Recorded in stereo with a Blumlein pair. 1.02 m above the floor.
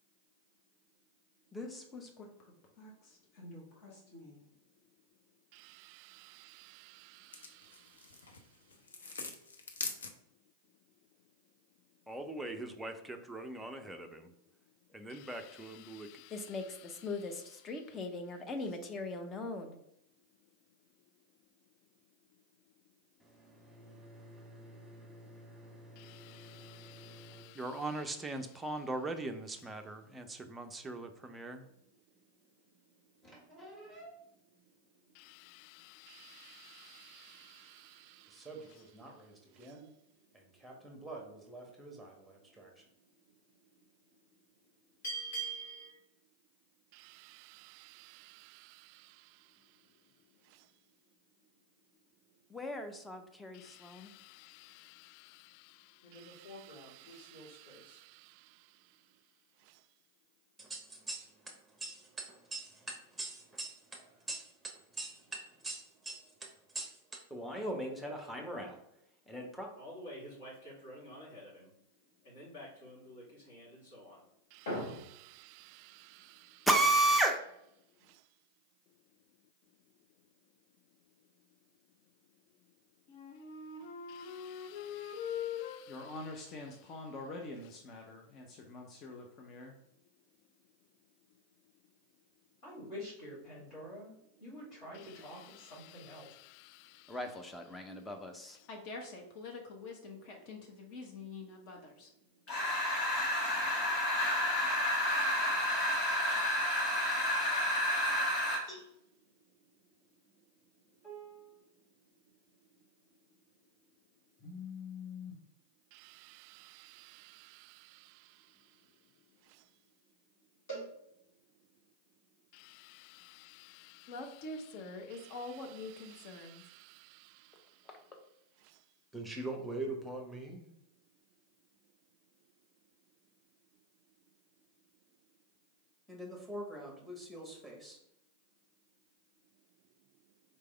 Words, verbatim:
This was what perplexed and oppressed me. All the way, his wife kept running on ahead of him, and then back to him to lick it. This makes the smoothest street paving of any material known. Your honor stands pawned already in this matter, answered Monsieur le Premier. The subject was not raised again, and Captain Blood was left to his idle abstraction. Where? Sobbed Carrie Sloane. And in the foreground, please fill space. The Wyomings had a high morale, and had pro- All the way, his wife kept running on ahead of him, and then back to him to lick his hand and so on. Your honor stands pawned already in this matter, answered Monsieur le Premier. I wish, dear Pandora, you would try to talk of something else. A rifle shot rang out above us. I dare say political wisdom crept into the reasoning of others. Love, dear sir, is all what me concerns. Then she don't lay it upon me? And in the foreground, Lucille's face.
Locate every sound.
1.5 s a woman speaking: 5° left, 0.8 m; by 4.5 s 55° left, 2 m
7.3 s tearing paper: 70° left, 0.6 m
12.1 s a man speaking: 5° right, 0.5 m
16.3 s a woman speaking: 25° left, 0.7 m
23.2 s a microwave: 5° right, 1.7 m
27.6 s a man speaking: 10° right, 0.5 m
33.2 s a squeak: 15° left, 1.6 m
38.3 s a man speaking: straight ahead, 1.2 m
45.0 s a bell: 60° left, 1.8 m
52.5 s a woman speaking: 10° left, 0.6 m
56.0 s a woman speaking: 70° left, 2.5 m
60.6 s scissors: 5° right, 0.9 m
67.3 s a man speaking: 5° left, 1.1 m
69.8 s a man speaking: 55° left, 2.5 m
74.7 s a thud: 55° left, 1.6 m
76.7 s a drill: straight ahead, 0.6 m
83.1 s a flute: 45° left, 0.7 m
85.9 s a man speaking: 35° left, 0.6 m
92.6 s a woman speaking: 45° left, 2.5 m
97.1 s a man speaking: 10° left, 0.6 m
98.7 s a woman speaking: 45° left, 1.1 m
102.5 s breathing: 40° left, 2 m
108.7 s a cowbell: 35° left, 1.7 m
111.0 s a piano: 10° left, 1.6 m
114.4 s a phone buzzing: 20° left, 0.9 m
120.7 s a cowbell: 55° left, 2.5 m
124.1 s a woman speaking: 45° left, 0.7 m
127.5 s crushing: 25° left, 0.7 m
129.1 s a man speaking: 5° right, 1.0 m
136.1 s a woman speaking: 5° left, 1.5 m